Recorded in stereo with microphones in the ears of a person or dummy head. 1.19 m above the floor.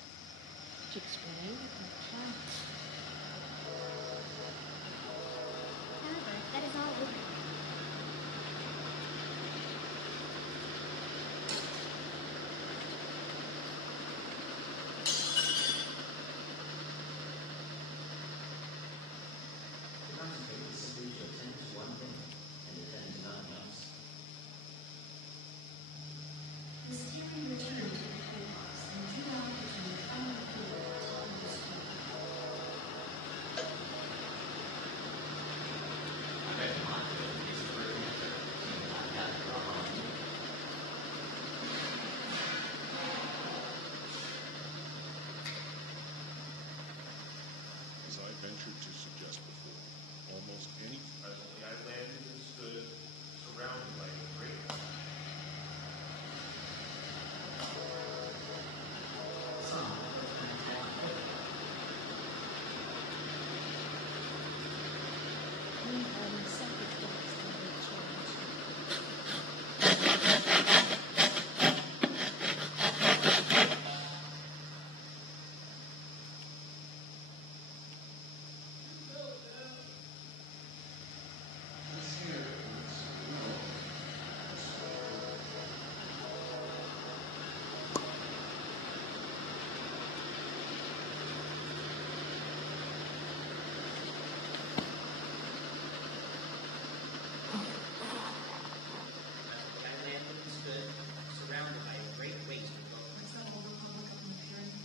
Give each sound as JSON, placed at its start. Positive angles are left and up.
{"t": 0.9, "sound": "a woman speaking", "side_deg": -30, "distance_m": 0.9}
{"t": 2.5, "sound": "a camera shutter", "side_deg": -65, "distance_m": 7.0}
{"t": 6.0, "sound": "a woman speaking", "side_deg": 50, "distance_m": 2.0}
{"t": 11.5, "sound": "crumpling", "side_deg": -60, "distance_m": 4.5}
{"t": 15.1, "sound": "dishes clattering", "side_deg": 20, "distance_m": 5.5}
{"t": 20.1, "sound": "a man speaking", "side_deg": 20, "distance_m": 4.5}
{"t": 26.8, "sound": "a woman speaking", "side_deg": -85, "distance_m": 8.5}
{"t": 33.6, "sound": "a cowbell", "side_deg": 0, "distance_m": 0.9}
{"t": 36.5, "sound": "a man speaking", "side_deg": -5, "distance_m": 8.0}
{"t": 41.6, "sound": "a drawer", "side_deg": -30, "distance_m": 6.5}
{"t": 45.4, "sound": "a finger snap", "side_deg": 70, "distance_m": 8.5}
{"t": 48.0, "sound": "a man speaking", "side_deg": -40, "distance_m": 1.1}
{"t": 51.2, "sound": "a man speaking", "side_deg": 0, "distance_m": 7.0}
{"t": 54.7, "sound": "a pop", "side_deg": -5, "distance_m": 2.0}
{"t": 57.6, "sound": "a pop", "side_deg": 5, "distance_m": 7.5}
{"t": 59.6, "sound": "a man speaking", "side_deg": -85, "distance_m": 7.0}
{"t": 65.8, "sound": "a woman speaking", "side_deg": 20, "distance_m": 1.3}
{"t": 68.9, "sound": "sawing", "side_deg": -5, "distance_m": 0.9}
{"t": 73.8, "sound": "a snare drum", "side_deg": -35, "distance_m": 2.0}
{"t": 78.8, "sound": "a child speaking", "side_deg": -15, "distance_m": 6.0}
{"t": 81.9, "sound": "a man speaking", "side_deg": -55, "distance_m": 3.0}
{"t": 88.0, "sound": "a pop", "side_deg": 15, "distance_m": 0.7}
{"t": 94.5, "sound": "a crack", "side_deg": 20, "distance_m": 1.1}
{"t": 97.5, "sound": "a zipper", "side_deg": -5, "distance_m": 0.8}
{"t": 99.5, "sound": "a man speaking", "side_deg": -60, "distance_m": 3.0}
{"t": 103.1, "sound": "a woman speaking", "side_deg": -60, "distance_m": 2.5}